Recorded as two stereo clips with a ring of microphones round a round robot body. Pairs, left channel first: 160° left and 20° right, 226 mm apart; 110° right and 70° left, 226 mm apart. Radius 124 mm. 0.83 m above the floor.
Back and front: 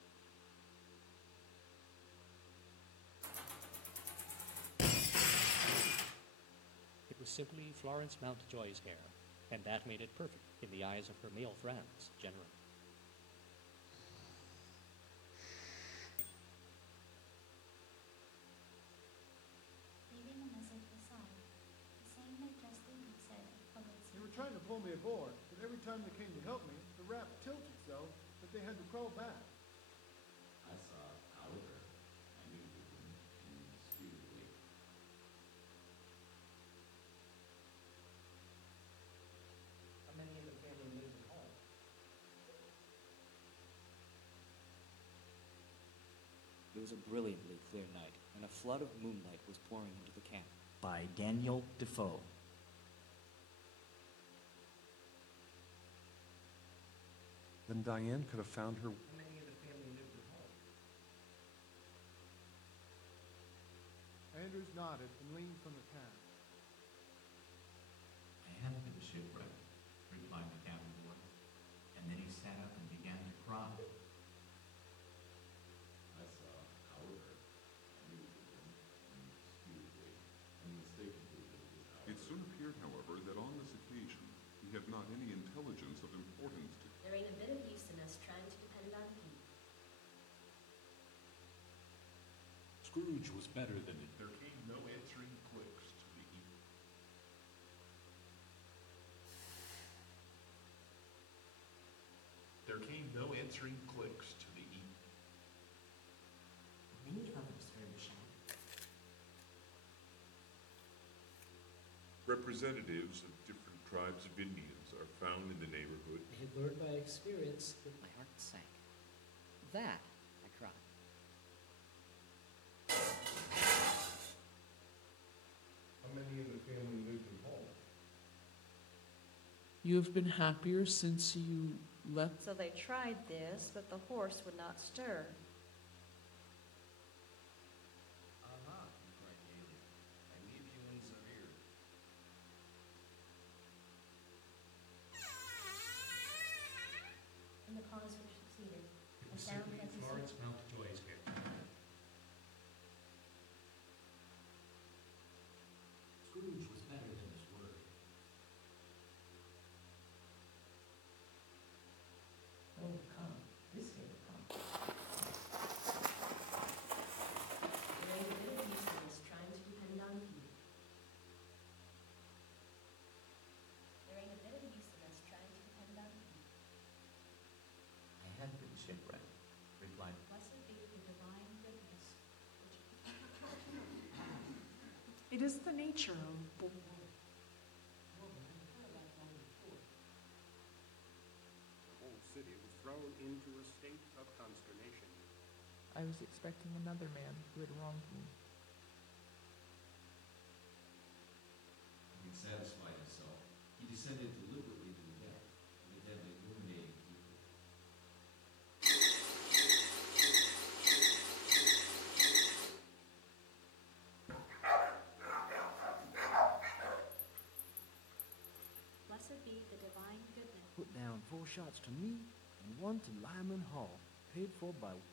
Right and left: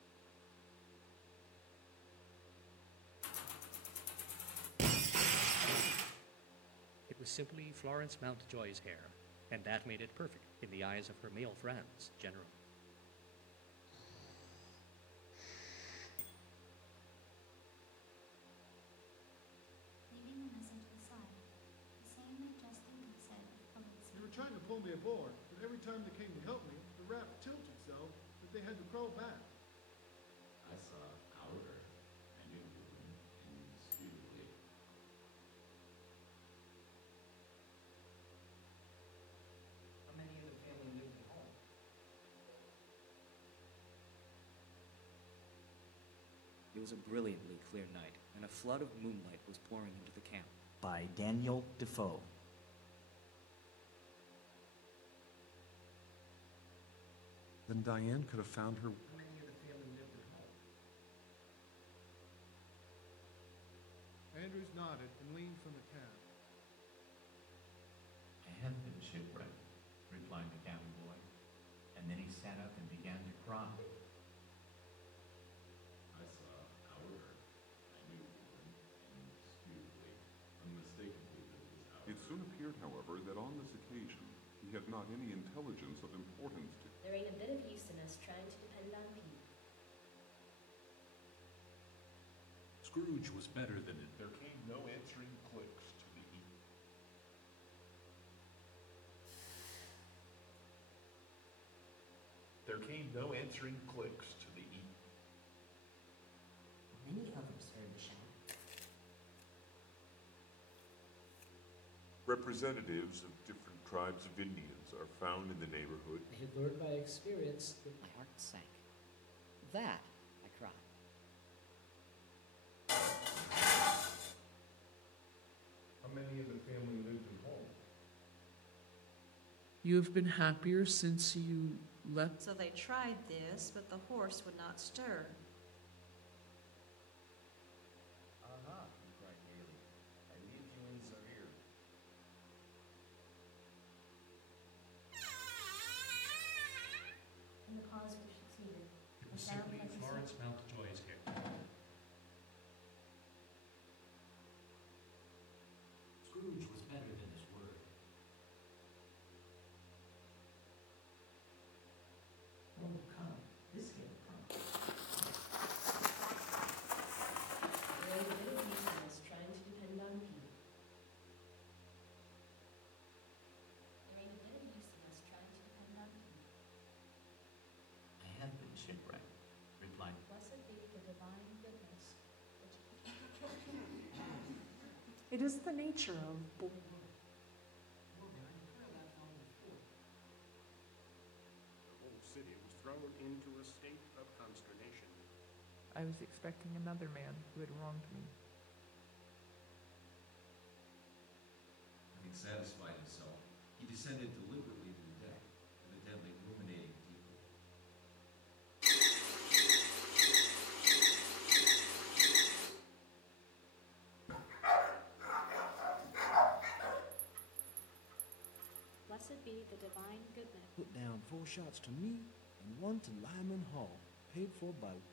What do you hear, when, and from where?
3.2 s keys jangling: 95° right, 0.6 m; by 4.7 s 125° right, 2.5 m
4.8 s breaking glass: 130° left, 3 m
7.1 s a man speaking: 35° left, 0.6 m
13.9 s snoring: 160° right, 4 m
16.2 s a bicycle bell: straight behind, 5 m
20.1 s a woman speaking: 115° right, 3.5 m
24.1 s a man speaking: 120° right, 1.5 m
30.6 s a man speaking: 100° right, 9.5 m
33.9 s a bicycle bell: 125° right, 2.5 m
40.1 s a man speaking: 95° right, 4 m
42.5 s a cowbell: 90° right, 4 m
46.7 s a man speaking: 35° left, 0.9 m
50.8 s a man speaking: 160° right, 0.9 m
57.7 s a man speaking: 110° right, 0.7 m
59.1 s a man speaking: 75° right, 6 m
64.3 s a man speaking: 130° right, 0.9 m
68.4 s a man speaking: 150° left, 5.5 m
73.8 s a cowbell: 120° right, 9.5 m
76.1 s a man speaking: 125° right, 9.5 m
82.1 s a man speaking: 150° left, 1.4 m
87.0 s a woman speaking: 170° right, 4.5 m
92.8 s a man speaking: 140° right, 1.7 m
94.2 s a man speaking: 60° right, 2 m
99.2 s a hiss: 150° right, 5.5 m
102.7 s a man speaking: 165° left, 4 m
106.9 s a man speaking: 140° left, 6 m
108.5 s chewing: 170° right, 1.4 m
112.3 s a man speaking: 40° right, 1.4 m
116.3 s a man speaking: 160° right, 2.5 m
118.0 s a man speaking: 20° left, 0.8 m
122.9 s dishes clattering: 75° right, 1.9 m
126.0 s a man speaking: 80° right, 4 m
129.8 s a woman speaking: 100° left, 0.6 m
132.4 s a woman speaking: 60° left, 1.4 m
138.4 s a man speaking: 145° left, 3.5 m
145.1 s a squeak: 80° left, 1.4 m
147.7 s a woman speaking: 115° right, 6 m
149.2 s a man speaking: 75° right, 4 m
151.3 s a gunshot: 45° right, 0.9 m
156.2 s a man speaking: 95° right, 6.5 m
162.8 s a woman speaking: 120° right, 5.5 m
164.5 s running footsteps: 115° right, 0.9 m; by 169.0 s 85° right, 3.5 m
168.0 s a woman speaking: 170° right, 6 m
174.1 s a woman speaking: 95° left, 5 m
178.2 s a man speaking: 100° right, 3 m
180.3 s a woman speaking: 140° left, 4.5 m
182.9 s throat clearing: straight behind, 6 m
185.3 s a woman speaking: 145° left, 1.7 m
186.8 s a man speaking: 90° right, 5 m
191.9 s a man speaking: 105° right, 1.8 m
195.9 s a woman speaking: 135° left, 0.9 m
202.1 s a man speaking: 135° right, 9 m
208.8 s an alarm: 130° right, 7.5 m
214.3 s a dog barking: 105° right, 5 m
217.1 s a rattle: 95° left, 1.2 m
219.1 s a woman speaking: 55° right, 1.4 m
220.8 s a man speaking: 125° right, 0.7 m